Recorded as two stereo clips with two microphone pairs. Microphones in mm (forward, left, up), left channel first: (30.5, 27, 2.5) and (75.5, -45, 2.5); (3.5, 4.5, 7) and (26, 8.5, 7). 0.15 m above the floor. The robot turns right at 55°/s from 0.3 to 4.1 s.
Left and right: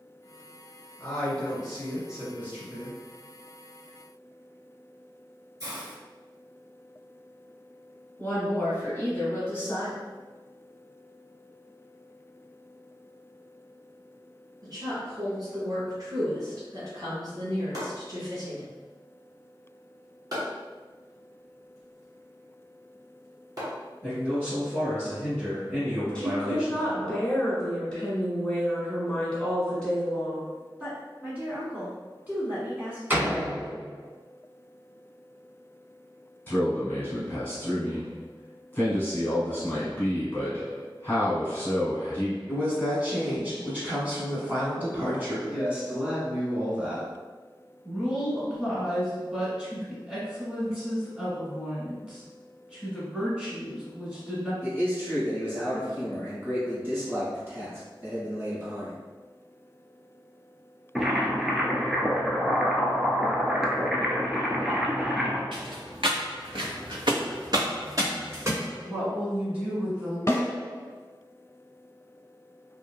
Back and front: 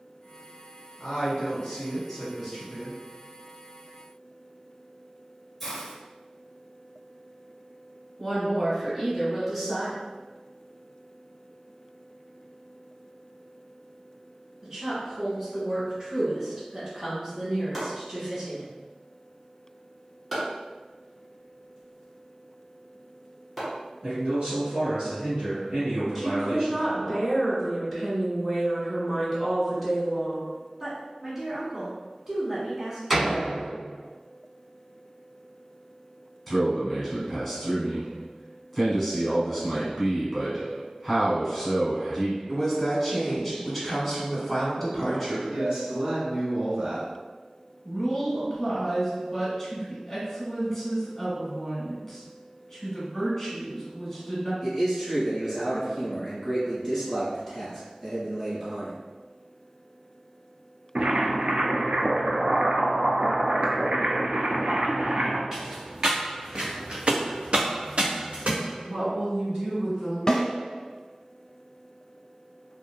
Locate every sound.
1.0 s a woman speaking: 170° left, 1.7 m; by 3.0 s 80° right, 1.7 m
5.6 s a hiss: 85° right, 1.8 m
8.2 s a woman speaking: 85° left, 1.2 m
14.6 s a woman speaking: 60° right, 1.9 m
17.7 s chopping: 70° right, 1.9 m
24.0 s a man speaking: 10° left, 1.6 m
26.1 s a woman speaking: 60° left, 1.1 m
30.8 s a woman speaking: 35° right, 1.0 m
33.1 s a door slam: 50° right, 1.0 m
36.5 s a man speaking: 85° left, 1.4 m
42.5 s a woman speaking: 75° right, 1.1 m
45.5 s a man speaking: 10° left, 1.3 m
47.9 s a woman speaking: 110° right, 1.3 m
54.6 s a man speaking: 60° right, 1.8 m
61.0 s boiling: 20° left, 0.5 m
65.5 s footsteps: 70° right, 1.2 m; by 68.6 s 5° right, 1.7 m
68.8 s a woman speaking: 10° left, 1.8 m
70.3 s a snare drum: 145° left, 1.0 m